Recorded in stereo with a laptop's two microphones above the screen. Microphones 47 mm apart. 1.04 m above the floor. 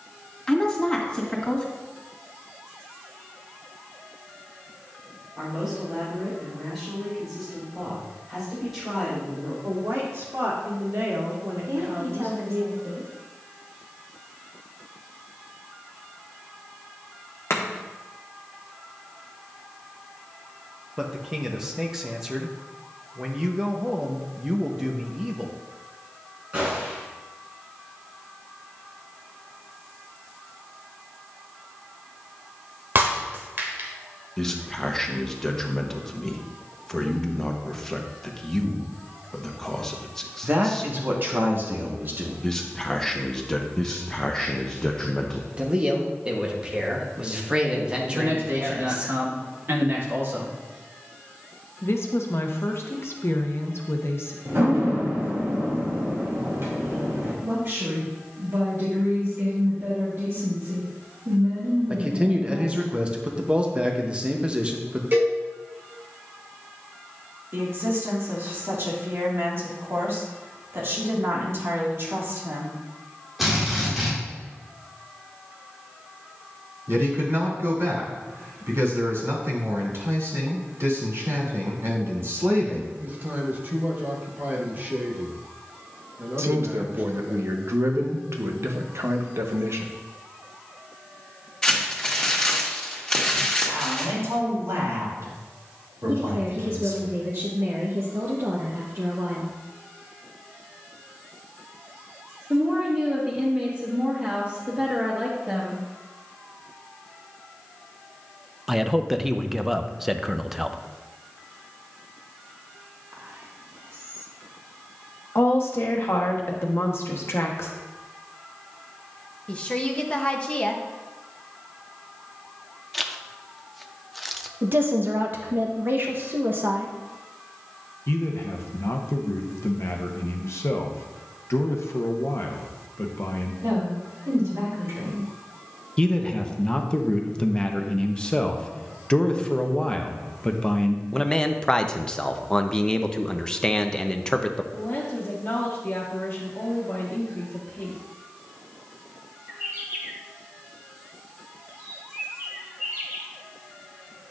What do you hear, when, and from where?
0.5 s a woman speaking: 20° left (ahead or behind), 2 m
5.4 s a man speaking: 5° right (ahead or behind), 3.5 m
9.6 s a woman speaking: 65° right (ahead or behind), 2.5 m
11.7 s a woman speaking: 75° right (ahead or behind), 2.5 m
17.5 s chopping: 65° left (ahead or behind), 1.1 m
21.0 s a man speaking: 10° right (ahead or behind), 0.7 m
26.5 s a gunshot: 30° right (ahead or behind), 2.5 m
33.0 s breaking glass: 50° right (ahead or behind), 1.0 m
34.4 s a man speaking: 10° left (ahead or behind), 1.2 m
40.4 s a man speaking: 50° right (ahead or behind), 1.1 m
42.4 s a man speaking: 15° left (ahead or behind), 1.0 m
43.8 s a man speaking: 15° left (ahead or behind), 0.5 m
45.6 s a man speaking: 20° right (ahead or behind), 0.9 m
48.1 s a man speaking: 50° right (ahead or behind), 1.4 m
51.8 s a woman speaking: 60° left (ahead or behind), 0.9 m
54.5 s a door slam: 60° right (ahead or behind), 2.5 m
57.4 s a woman speaking: 65° right (ahead or behind), 1.8 m
61.9 s a man speaking: 25° right (ahead or behind), 0.7 m
65.1 s a cowbell: 50° right (ahead or behind), 2.5 m
67.5 s a woman speaking: 60° right (ahead or behind), 1.9 m
73.4 s a drill: 5° right (ahead or behind), 2 m
76.9 s a man speaking: 65° right (ahead or behind), 2.5 m
83.0 s a man speaking: 45° right (ahead or behind), 1.1 m
86.4 s a man speaking: 65° right (ahead or behind), 0.9 m
91.6 s crumpling: 15° left (ahead or behind), 1.8 m
93.7 s a man speaking: 85° right, 3 m
96.1 s a woman speaking: 70° right (ahead or behind), 1.2 m
102.5 s a woman speaking: 25° right (ahead or behind), 1.6 m
108.7 s a man speaking: 5° right (ahead or behind), 0.6 m
113.1 s whispering: 60° right (ahead or behind), 1.8 m
115.3 s a woman speaking: 65° left (ahead or behind), 1.1 m
119.5 s a woman speaking: 25° left (ahead or behind), 0.7 m
122.9 s a zipper: centre (ahead or behind), 0.6 m
124.6 s a woman speaking: 50° right (ahead or behind), 1.0 m
128.1 s a man speaking: 70° left (ahead or behind), 0.9 m
133.6 s a woman speaking: 75° right (ahead or behind), 3.5 m
136.0 s a man speaking: 20° left (ahead or behind), 0.8 m
141.1 s a man speaking: 15° left (ahead or behind), 0.6 m
144.7 s a woman speaking: 45° left (ahead or behind), 1.3 m
149.5 s a bird: 50° right (ahead or behind), 1.8 m